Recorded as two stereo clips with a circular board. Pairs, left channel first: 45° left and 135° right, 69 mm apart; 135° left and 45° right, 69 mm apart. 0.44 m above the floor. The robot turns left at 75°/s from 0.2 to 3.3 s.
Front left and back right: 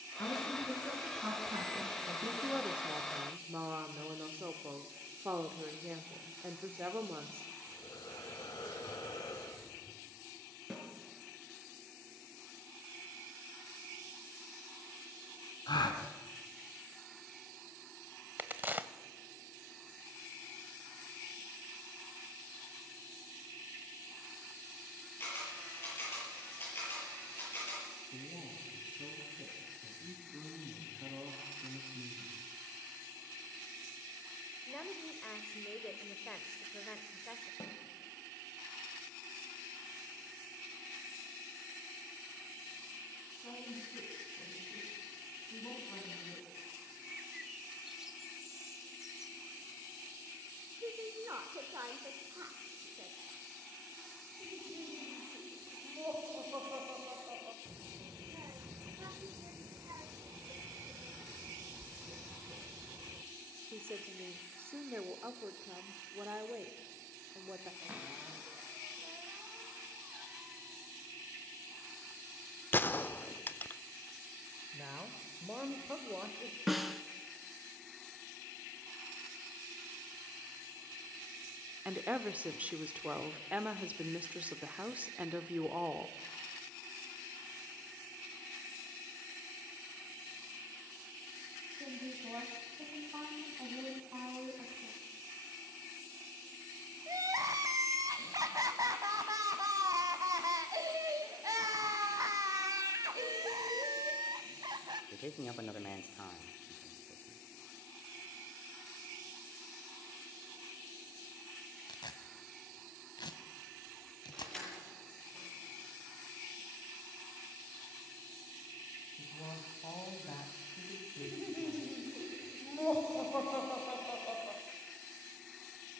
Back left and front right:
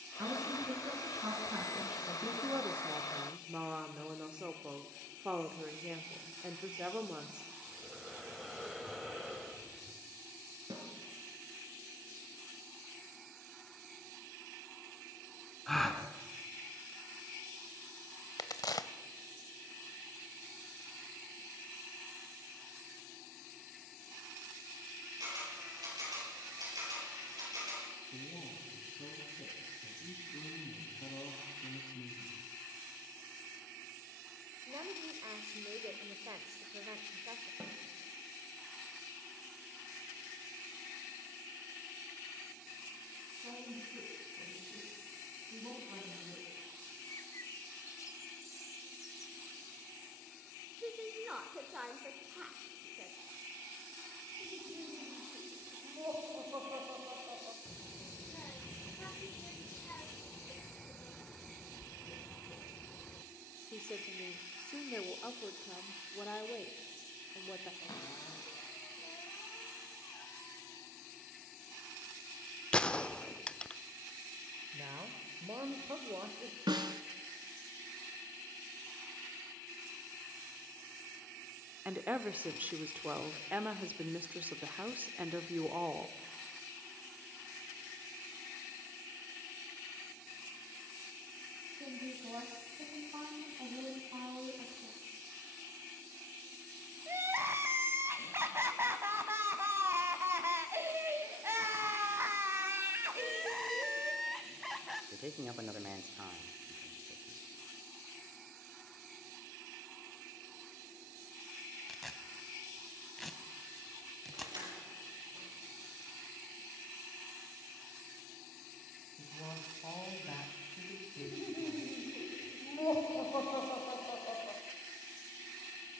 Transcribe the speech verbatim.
Honestly, it's such a tough topic. I think two other small towns, Marano and Osopo, followed her example, and for several months, The wall is so thick that each room was cut off in its movement. Nemazine ants made it in the fence to prevent possession. Silent switch for the ship. We won't let him live. This is not a time for cats, said He said to me, soon there will upward come what I await. And what the Now, Mom's pugwash is And ever since she was twelve, Emma has been mistress of the house and of you all. In due course, the confinement of Lady Owlie approached. You're taking up another man's time, complained the postman. It was all that stupid pig.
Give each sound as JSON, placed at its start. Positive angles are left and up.
{"t": 0.2, "sound": "a woman speaking", "azimuth_deg": 5, "distance_m": 5.0}
{"t": 2.4, "sound": "a woman speaking", "azimuth_deg": -45, "distance_m": 1.1}
{"t": 7.7, "sound": "breathing", "azimuth_deg": 40, "distance_m": 2.5}
{"t": 10.7, "sound": "a snare drum", "azimuth_deg": -50, "distance_m": 6.0}
{"t": 15.7, "sound": "a gasp", "azimuth_deg": 50, "distance_m": 2.0}
{"t": 18.4, "sound": "a crack", "azimuth_deg": 160, "distance_m": 0.9}
{"t": 25.2, "sound": "a camera shutter", "azimuth_deg": -15, "distance_m": 10.0}
{"t": 28.1, "sound": "a man speaking", "azimuth_deg": 150, "distance_m": 6.5}
{"t": 34.7, "sound": "a woman speaking", "azimuth_deg": -35, "distance_m": 1.4}
{"t": 37.6, "sound": "a snare drum", "azimuth_deg": 20, "distance_m": 2.5}
{"t": 43.4, "sound": "a woman speaking", "azimuth_deg": -5, "distance_m": 4.0}
{"t": 47.0, "sound": "a bird", "azimuth_deg": 140, "distance_m": 1.2}
{"t": 50.8, "sound": "a woman speaking", "azimuth_deg": -120, "distance_m": 1.2}
{"t": 54.4, "sound": "laughter", "azimuth_deg": -80, "distance_m": 2.5}
{"t": 57.6, "sound": "a child speaking", "azimuth_deg": -160, "distance_m": 0.6}
{"t": 63.7, "sound": "a woman speaking", "azimuth_deg": -160, "distance_m": 1.2}
{"t": 67.8, "sound": "a cupboard door", "azimuth_deg": 155, "distance_m": 2.5}
{"t": 72.7, "sound": "a gunshot", "azimuth_deg": 75, "distance_m": 0.5}
{"t": 74.7, "sound": "a man speaking", "azimuth_deg": -55, "distance_m": 1.3}
{"t": 76.7, "sound": "a snare drum", "azimuth_deg": -50, "distance_m": 1.0}
{"t": 81.8, "sound": "a woman speaking", "azimuth_deg": -85, "distance_m": 0.9}
{"t": 91.8, "sound": "a woman speaking", "azimuth_deg": -70, "distance_m": 3.0}
{"t": 97.1, "sound": "crying", "azimuth_deg": -100, "distance_m": 1.4}
{"t": 103.1, "sound": "crying", "azimuth_deg": -135, "distance_m": 1.0}
{"t": 105.1, "sound": "a man speaking", "azimuth_deg": 10, "distance_m": 1.0}
{"t": 111.9, "sound": "tearing paper", "azimuth_deg": 45, "distance_m": 1.4}
{"t": 114.3, "sound": "keys jangling", "azimuth_deg": -35, "distance_m": 7.5}
{"t": 119.2, "sound": "a man speaking", "azimuth_deg": 70, "distance_m": 3.5}
{"t": 121.2, "sound": "laughter", "azimuth_deg": 115, "distance_m": 2.5}